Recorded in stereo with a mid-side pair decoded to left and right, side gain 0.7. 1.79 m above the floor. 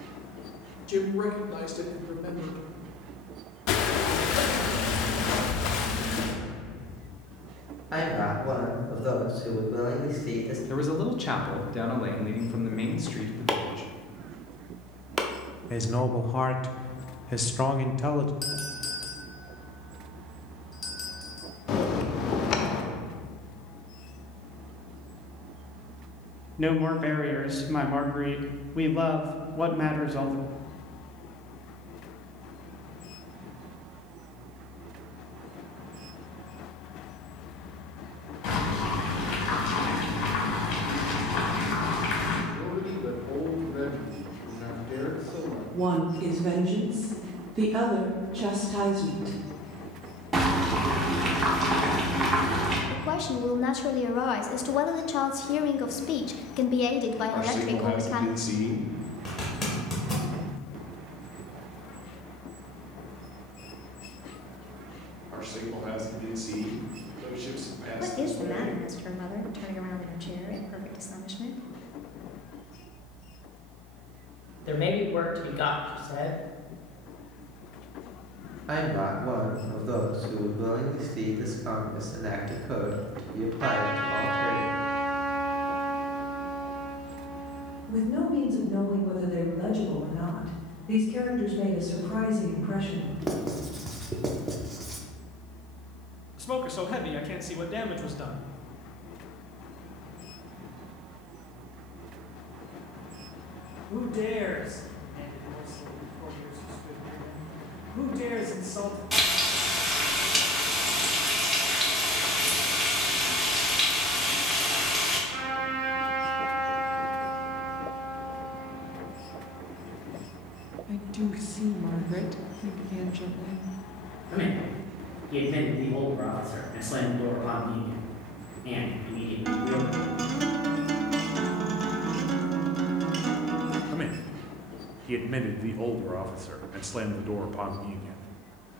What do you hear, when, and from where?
0.9 s a woman speaking: 60° left, 1.1 m
3.7 s breathing: 60° left, 0.6 m
7.9 s a man speaking: straight ahead, 1.8 m
10.7 s a man speaking: 20° left, 1.0 m
13.5 s chopping: 5° left, 0.6 m
15.7 s a man speaking: 20° left, 0.6 m
18.4 s a doorbell: 30° left, 1.2 m
21.7 s a bell: 45° left, 0.6 m
26.6 s a man speaking: 10° left, 0.7 m
38.4 s boiling: 60° left, 1.7 m
42.5 s a man speaking: 35° left, 1.7 m
45.7 s a woman speaking: 40° right, 0.8 m
50.3 s boiling: 25° right, 1.0 m
52.9 s a woman speaking: 55° left, 0.6 m
57.3 s a man speaking: 45° left, 0.9 m
59.2 s a zipper: 20° left, 1.8 m
65.3 s a man speaking: 30° right, 1.4 m
68.0 s a woman speaking: 30° left, 0.8 m
74.7 s a man speaking: 70° left, 1.3 m
78.7 s a man speaking: 35° right, 0.9 m
83.6 s a trumpet: 50° right, 1.0 m
87.9 s a woman speaking: 15° left, 1.8 m
93.2 s writing: 15° right, 0.7 m
96.4 s a man speaking: 30° left, 0.8 m
103.9 s a man speaking: 55° left, 0.6 m
109.1 s frying: 5° right, 1.2 m
115.3 s a trumpet: 60° right, 1.4 m
120.9 s a woman speaking: 10° left, 0.7 m
124.3 s a man speaking: 30° left, 1.4 m
129.4 s a guitar: 35° right, 0.6 m
133.9 s a man speaking: 10° right, 0.6 m